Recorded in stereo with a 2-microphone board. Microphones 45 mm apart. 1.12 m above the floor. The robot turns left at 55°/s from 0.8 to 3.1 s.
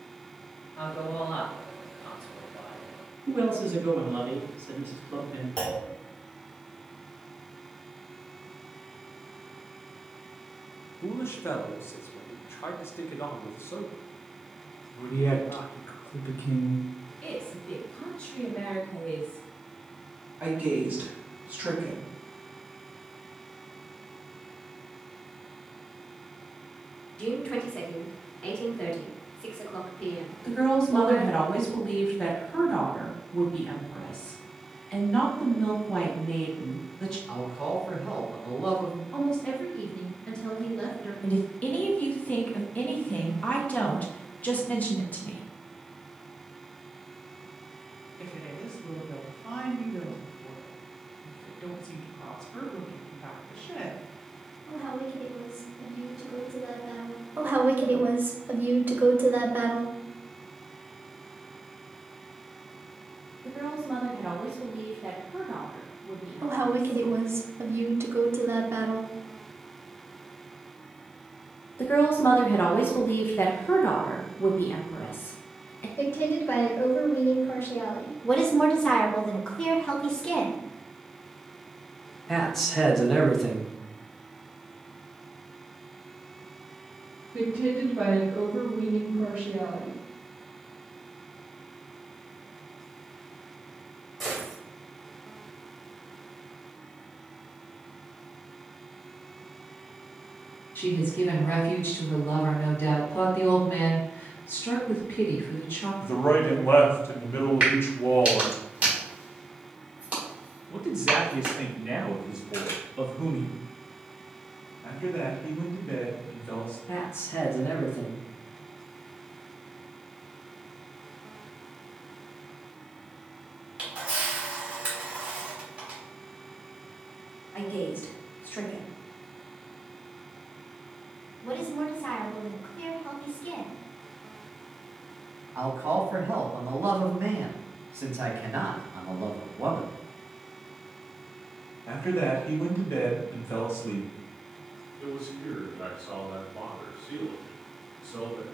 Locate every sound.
0.8 s a man speaking: 85° left, 2 m; by 2.8 s 20° right (ahead or behind), 2 m
3.3 s a man speaking: 55° right (ahead or behind), 1.4 m
5.6 s a clunk: 25° left (ahead or behind), 1.2 m
11.0 s a man speaking: 70° left (ahead or behind), 0.7 m
15.1 s a woman speaking: 60° left (ahead or behind), 0.9 m
17.2 s a woman speaking: 25° left (ahead or behind), 1.1 m
20.4 s a woman speaking: 35° right (ahead or behind), 2 m
27.2 s a woman speaking: 25° left (ahead or behind), 1.2 m
30.4 s a woman speaking: 15° left (ahead or behind), 1.4 m
37.3 s a man speaking: 20° left (ahead or behind), 1.4 m
39.1 s a woman speaking: 15° left (ahead or behind), 1.0 m
41.2 s a woman speaking: 35° left (ahead or behind), 0.8 m
48.2 s a woman speaking: 15° left (ahead or behind), 1.2 m
54.7 s a woman speaking: 5° right (ahead or behind), 2 m
57.4 s a woman speaking: 45° right (ahead or behind), 0.8 m
63.4 s a woman speaking: 10° right (ahead or behind), 0.8 m
66.4 s a woman speaking: 70° right (ahead or behind), 0.6 m
71.8 s a woman speaking: 55° left (ahead or behind), 0.6 m
76.0 s a woman speaking: 60° left (ahead or behind), 1.2 m
78.2 s a woman speaking: 15° left (ahead or behind), 0.7 m
82.3 s a man speaking: 5° left (ahead or behind), 0.9 m
87.3 s a woman speaking: 35° right (ahead or behind), 1.8 m
94.2 s a gunshot: 5° left (ahead or behind), 1.5 m
100.8 s a woman speaking: 60° left (ahead or behind), 1.8 m
106.0 s a man speaking: 65° left (ahead or behind), 0.9 m
107.6 s a crack: 30° right (ahead or behind), 1.7 m
110.7 s a man speaking: 15° right (ahead or behind), 1.1 m
112.5 s a camera shutter: 70° left (ahead or behind), 1.1 m
114.8 s a man speaking: 40° left (ahead or behind), 0.9 m
116.9 s a man speaking: 75° left (ahead or behind), 1.3 m
123.8 s a camera shutter: 30° right (ahead or behind), 2 m
127.5 s a woman speaking: 55° left (ahead or behind), 1.8 m
131.4 s a woman speaking: 35° left (ahead or behind), 1.2 m
135.6 s a man speaking: 65° right (ahead or behind), 1.1 m
141.9 s a man speaking: 75° left (ahead or behind), 1.2 m
145.0 s a man speaking: 15° left (ahead or behind), 1.7 m